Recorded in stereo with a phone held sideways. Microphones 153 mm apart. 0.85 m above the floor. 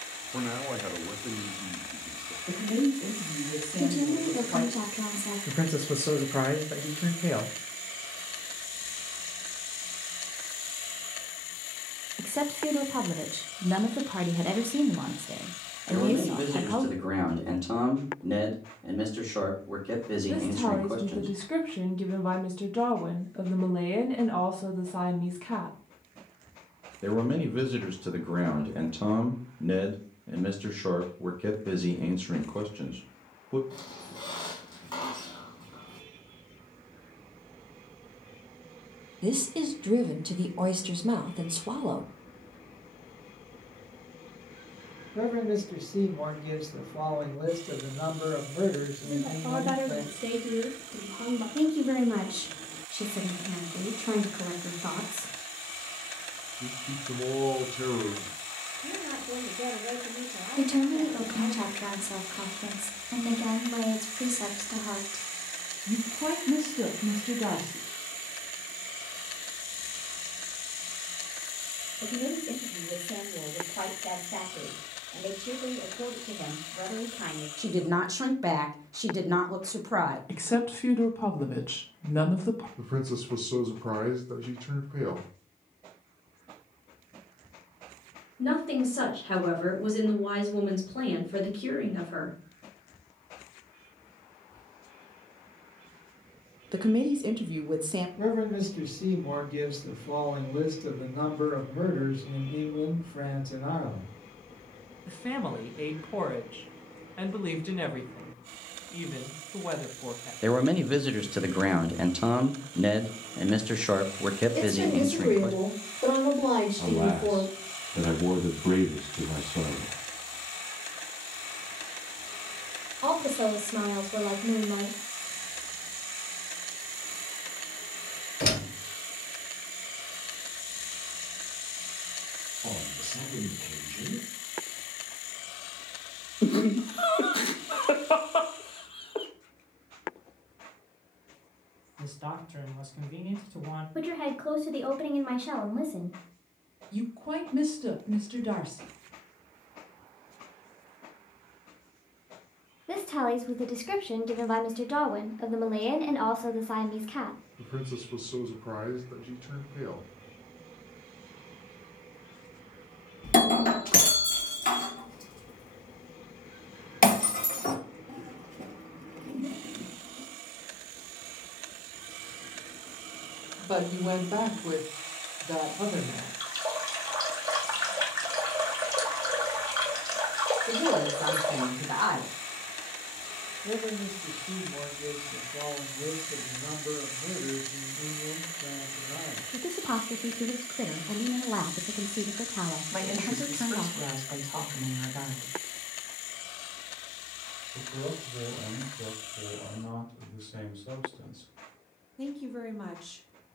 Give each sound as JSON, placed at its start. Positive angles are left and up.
{"t": 0.3, "sound": "a man speaking", "side_deg": -10, "distance_m": 0.7}
{"t": 2.5, "sound": "a woman speaking", "side_deg": 35, "distance_m": 1.9}
{"t": 3.8, "sound": "a woman speaking", "side_deg": 35, "distance_m": 1.4}
{"t": 5.5, "sound": "a man speaking", "side_deg": 15, "distance_m": 0.6}
{"t": 12.2, "sound": "a woman speaking", "side_deg": -15, "distance_m": 0.5}
{"t": 15.9, "sound": "a man speaking", "side_deg": -5, "distance_m": 1.3}
{"t": 20.3, "sound": "a woman speaking", "side_deg": 10, "distance_m": 0.8}
{"t": 27.0, "sound": "a man speaking", "side_deg": -10, "distance_m": 0.7}
{"t": 33.7, "sound": "a squeak", "side_deg": 30, "distance_m": 1.3}
{"t": 39.2, "sound": "a woman speaking", "side_deg": -30, "distance_m": 0.7}
{"t": 45.1, "sound": "a man speaking", "side_deg": 25, "distance_m": 1.0}
{"t": 49.0, "sound": "a woman speaking", "side_deg": -45, "distance_m": 1.1}
{"t": 51.5, "sound": "a woman speaking", "side_deg": -10, "distance_m": 0.9}
{"t": 56.6, "sound": "a man speaking", "side_deg": 10, "distance_m": 0.7}
{"t": 58.8, "sound": "a woman speaking", "side_deg": -60, "distance_m": 1.1}
{"t": 60.6, "sound": "a woman speaking", "side_deg": -5, "distance_m": 1.2}
{"t": 65.9, "sound": "a woman speaking", "side_deg": -5, "distance_m": 0.8}
{"t": 72.0, "sound": "a woman speaking", "side_deg": 65, "distance_m": 1.4}
{"t": 77.6, "sound": "a woman speaking", "side_deg": -20, "distance_m": 0.7}
{"t": 80.3, "sound": "a woman speaking", "side_deg": 15, "distance_m": 0.9}
{"t": 82.8, "sound": "a man speaking", "side_deg": -25, "distance_m": 0.8}
{"t": 88.4, "sound": "a woman speaking", "side_deg": 40, "distance_m": 2.0}
{"t": 94.5, "sound": "whispering", "side_deg": 20, "distance_m": 1.8}
{"t": 96.7, "sound": "a woman speaking", "side_deg": -30, "distance_m": 0.5}
{"t": 98.2, "sound": "a man speaking", "side_deg": 65, "distance_m": 1.8}
{"t": 105.1, "sound": "a man speaking", "side_deg": 10, "distance_m": 0.8}
{"t": 110.4, "sound": "a man speaking", "side_deg": -5, "distance_m": 0.5}
{"t": 114.5, "sound": "a woman speaking", "side_deg": 30, "distance_m": 2.0}
{"t": 116.8, "sound": "a man speaking", "side_deg": 45, "distance_m": 3.0}
{"t": 123.0, "sound": "a woman speaking", "side_deg": -40, "distance_m": 1.0}
{"t": 128.4, "sound": "a door slam", "side_deg": 70, "distance_m": 1.9}
{"t": 132.6, "sound": "a man speaking", "side_deg": -65, "distance_m": 1.6}
{"t": 136.4, "sound": "laughter", "side_deg": 35, "distance_m": 0.6}
{"t": 142.0, "sound": "a man speaking", "side_deg": -30, "distance_m": 1.5}
{"t": 143.9, "sound": "a woman speaking", "side_deg": -10, "distance_m": 0.8}
{"t": 146.9, "sound": "a woman speaking", "side_deg": -30, "distance_m": 1.4}
{"t": 152.9, "sound": "a woman speaking", "side_deg": 5, "distance_m": 0.9}
{"t": 157.6, "sound": "a man speaking", "side_deg": -10, "distance_m": 0.9}
{"t": 163.2, "sound": "breaking glass", "side_deg": 65, "distance_m": 1.2}
{"t": 168.1, "sound": "a toilet flushing", "side_deg": -55, "distance_m": 0.9}
{"t": 173.6, "sound": "a woman speaking", "side_deg": -30, "distance_m": 1.0}
{"t": 176.4, "sound": "a running tap", "side_deg": -25, "distance_m": 0.9}
{"t": 180.7, "sound": "a woman speaking", "side_deg": -30, "distance_m": 1.4}
{"t": 183.6, "sound": "a man speaking", "side_deg": 10, "distance_m": 0.9}
{"t": 189.5, "sound": "a woman speaking", "side_deg": 5, "distance_m": 0.5}
{"t": 192.9, "sound": "a woman speaking", "side_deg": -5, "distance_m": 1.3}
{"t": 197.7, "sound": "a man speaking", "side_deg": 60, "distance_m": 3.0}
{"t": 202.2, "sound": "a woman speaking", "side_deg": 0, "distance_m": 0.8}